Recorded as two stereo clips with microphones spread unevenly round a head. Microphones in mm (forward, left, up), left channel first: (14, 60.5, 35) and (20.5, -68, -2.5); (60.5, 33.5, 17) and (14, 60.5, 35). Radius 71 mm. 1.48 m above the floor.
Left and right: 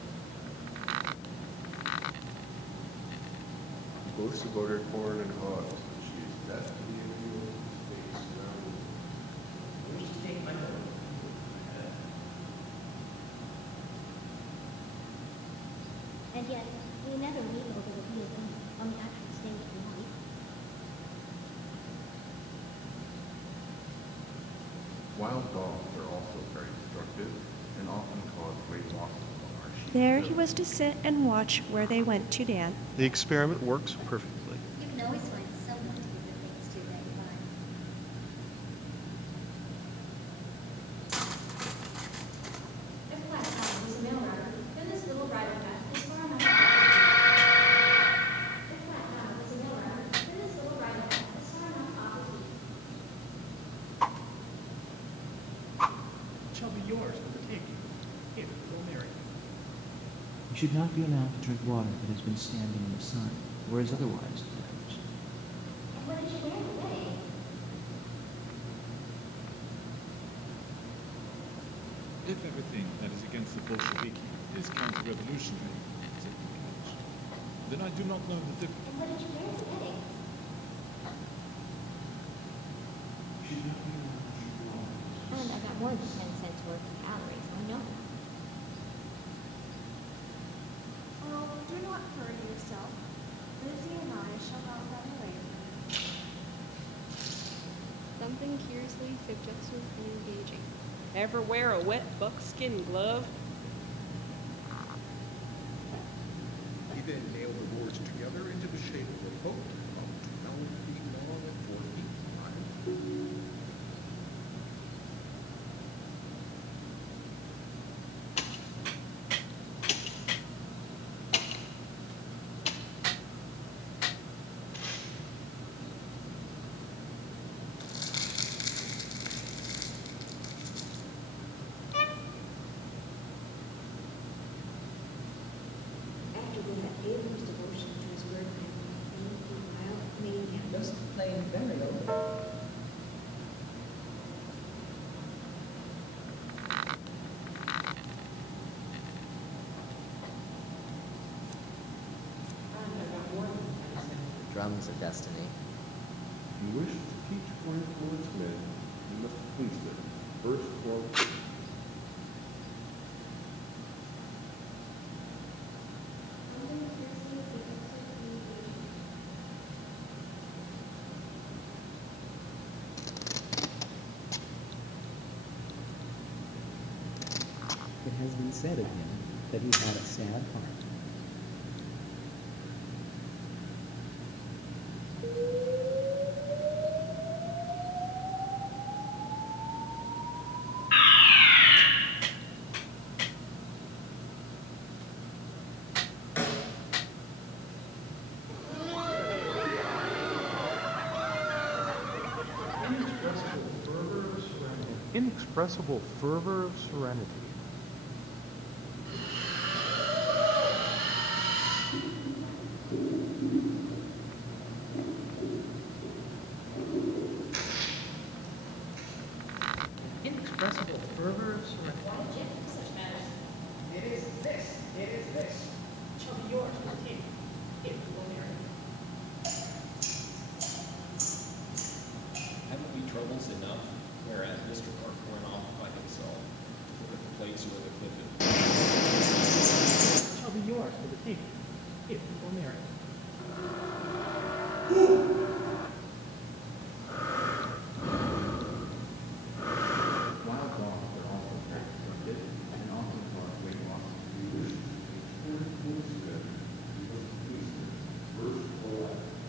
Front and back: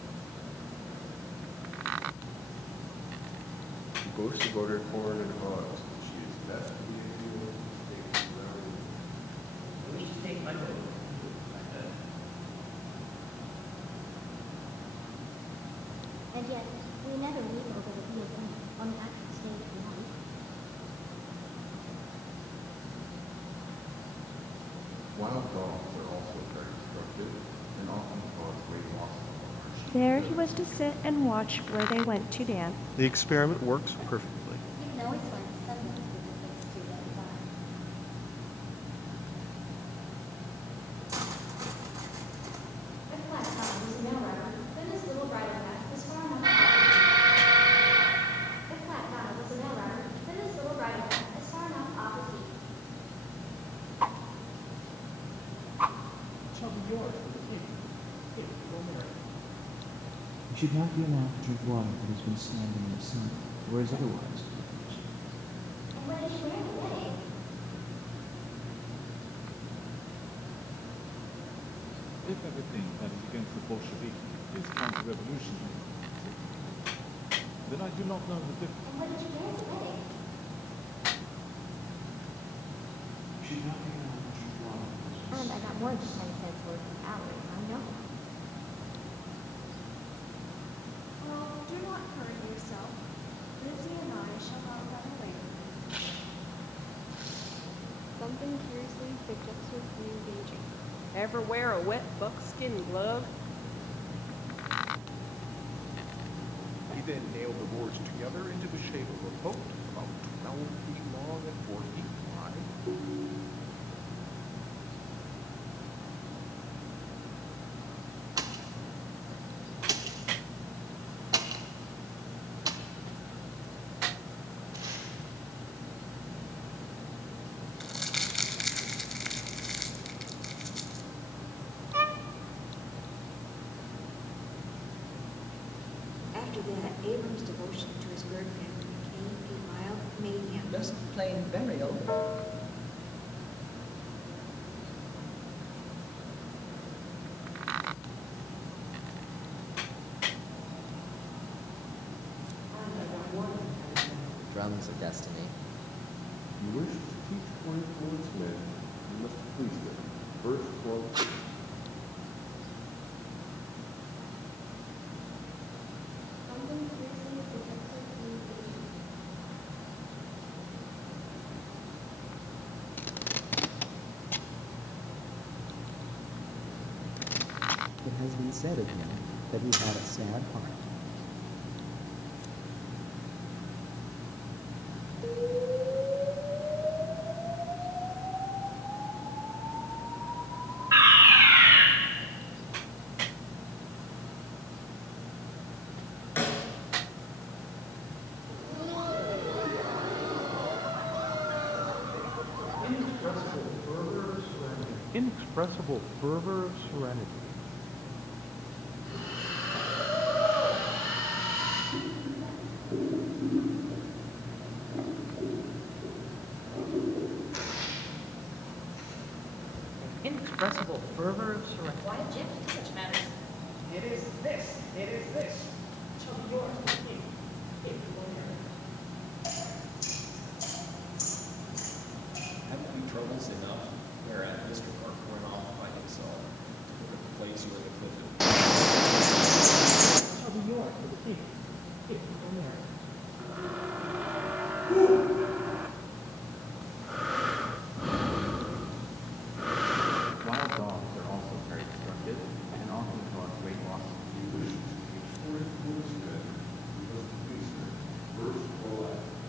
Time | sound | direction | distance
4.0 | a man speaking | 40° left | 1.5 m
9.8 | a man speaking | 95° left | 9 m
16.3 | a woman speaking | 140° left | 1.3 m
25.1 | a man speaking | 175° left | 3 m
29.9 | a woman speaking | 95° right | 0.6 m
33.0 | a man speaking | 10° right | 0.5 m
34.8 | a woman speaking | 115° right | 3 m
41.1 | cutlery clinking | 175° left | 1.2 m
43.1 | a woman speaking | 65° right | 7 m
46.4 | an alarm | 165° left | 1.2 m
48.7 | a woman speaking | 75° left | 5.5 m
54.0 | a whoosh | 160° left | 0.5 m
56.5 | a woman speaking | 85° right | 1.9 m
60.5 | a man speaking | 175° right | 0.8 m
66.0 | a woman speaking | 5° left | 7 m
72.2 | a man speaking | 115° right | 1.2 m
78.8 | a woman speaking | 135° left | 5.5 m
83.4 | a man speaking | 70° left | 4 m
85.3 | a woman speaking | 145° right | 2 m
91.2 | a woman speaking | 20° right | 4 m
95.9 | a zipper | 130° right | 7 m
98.2 | a woman speaking | 110° right | 1.0 m
101.1 | a woman speaking | 65° right | 0.8 m
107.0 | a man speaking | 95° left | 1.2 m
112.9 | a ringtone | 115° left | 3 m
118.4 | a pop | 140° left | 0.8 m
124.7 | tape being pulled | 170° left | 2.5 m
127.8 | crumpling | 65° left | 1.8 m
131.9 | a violin | 125° left | 0.7 m
136.3 | a woman speaking | 70° left | 4 m
140.7 | a man speaking | 65° left | 3 m
142.1 | a piano | 15° right | 0.5 m
152.7 | a woman speaking | 145° right | 5.5 m
154.4 | a man speaking | 160° left | 1.1 m
156.5 | a man speaking | 50° right | 1.5 m
161.1 | tape being pulled | straight behind | 0.8 m
166.5 | a woman speaking | 105° left | 4 m
173.0 | tape being pulled | 25° left | 0.7 m
178.1 | a man speaking | 145° left | 0.8 m
179.7 | a camera shutter | straight behind | 1.5 m
185.2 | an explosion | 130° right | 7 m
190.9 | a fire alarm | 125° left | 4.5 m
196.4 | a snare drum | 25° left | 3.5 m
198.5 | laughter | 170° right | 1.1 m
202.6 | a man speaking | 85° right | 6.5 m
204.9 | a man speaking | 140° right | 0.7 m
209.1 | a splash | 85° right | 10 m
211.9 | boiling | 105° left | 4 m
217.5 | a splash | 95° right | 5.5 m
220.0 | a man speaking | 95° left | 2 m
222.0 | a woman speaking | 60° left | 8 m
223.9 | a man speaking | 90° left | 2.5 m
226.2 | a woman speaking | 45° right | 4.5 m
229.4 | dripping | 45° right | 8.5 m
232.7 | a man speaking | 150° left | 3.5 m
238.4 | a bird | 60° left | 1.3 m
240.3 | a woman speaking | 175° right | 1.5 m
243.4 | a squeak | 125° left | 1.3 m
244.9 | a shout | 70° right | 0.8 m
246.8 | breathing | 90° left | 1.0 m
250.4 | a man speaking | 55° left | 2.5 m
254.2 | a man speaking | 30° left | 9 m